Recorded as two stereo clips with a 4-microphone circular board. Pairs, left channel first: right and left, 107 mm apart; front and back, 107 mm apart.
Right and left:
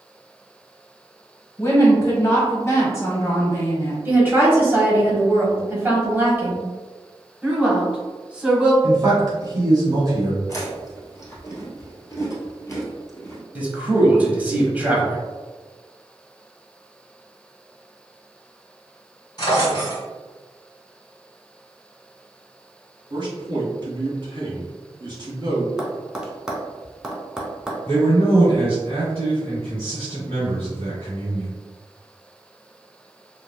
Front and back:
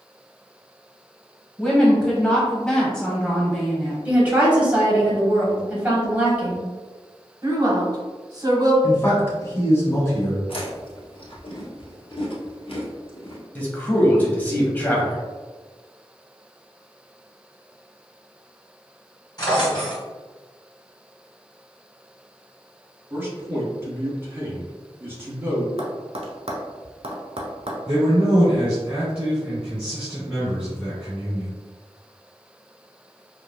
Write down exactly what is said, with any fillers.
Women could not advance on drawn bayonet. She had tried society and the world and found them lacking. Throughout, Sir Will... In fact, he is not here. It is cruel to deceive a traveler. First point to be obtained is to know they were known as active and consistent members of that communion.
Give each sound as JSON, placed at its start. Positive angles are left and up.
{"t": 1.6, "sound": "a woman speaking", "azimuth_deg": -75, "distance_m": 1.3}
{"t": 4.0, "sound": "a woman speaking", "azimuth_deg": 125, "distance_m": 1.1}
{"t": 7.4, "sound": "a woman speaking", "azimuth_deg": 165, "distance_m": 1.1}
{"t": 8.8, "sound": "a man speaking", "azimuth_deg": 55, "distance_m": 1.3}
{"t": 10.5, "sound": "chewing", "azimuth_deg": -30, "distance_m": 1.3}
{"t": 13.6, "sound": "a man speaking", "azimuth_deg": 40, "distance_m": 0.9}
{"t": 19.4, "sound": "a drawer", "azimuth_deg": -50, "distance_m": 1.7}
{"t": 23.1, "sound": "a man speaking", "azimuth_deg": 115, "distance_m": 1.5}
{"t": 25.8, "sound": "tapping", "azimuth_deg": 175, "distance_m": 0.7}
{"t": 27.9, "sound": "a man speaking", "azimuth_deg": 105, "distance_m": 2.0}